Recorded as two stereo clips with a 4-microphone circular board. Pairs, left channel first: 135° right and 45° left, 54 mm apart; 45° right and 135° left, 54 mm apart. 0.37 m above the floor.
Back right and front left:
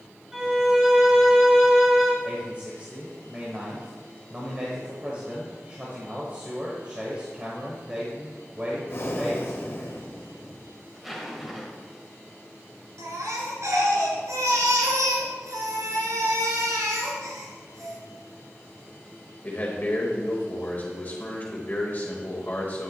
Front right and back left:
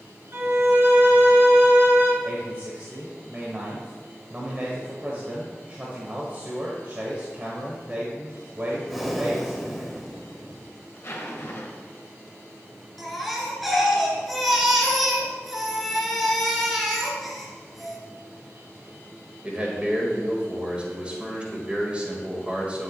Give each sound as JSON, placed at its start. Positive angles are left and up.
{"t": 0.3, "sound": "a violin", "azimuth_deg": 120, "distance_m": 1.2}
{"t": 2.2, "sound": "a man speaking", "azimuth_deg": 95, "distance_m": 1.2}
{"t": 8.9, "sound": "breathing", "azimuth_deg": -135, "distance_m": 0.9}
{"t": 11.0, "sound": "a zipper", "azimuth_deg": -40, "distance_m": 1.3}
{"t": 13.0, "sound": "a baby crying", "azimuth_deg": 45, "distance_m": 1.5}
{"t": 19.4, "sound": "a man speaking", "azimuth_deg": -170, "distance_m": 1.7}